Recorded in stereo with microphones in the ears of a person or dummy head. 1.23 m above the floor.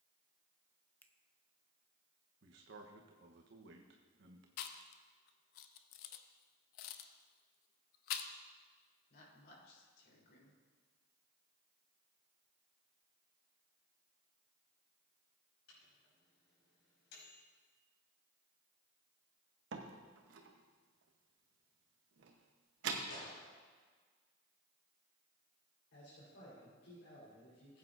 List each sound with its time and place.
1.0 s a finger snap: 5° left (ahead or behind), 0.6 m
2.4 s a man speaking: 65° right (ahead or behind), 1.1 m
4.6 s chewing: 50° left (ahead or behind), 0.6 m
9.1 s a woman speaking: 60° left (ahead or behind), 4 m
15.7 s a microwave: 70° left (ahead or behind), 5 m
19.7 s a door slam: 80° right, 1.1 m
23.1 s a gunshot: 80° left, 3.5 m
25.9 s a man speaking: 65° left (ahead or behind), 4 m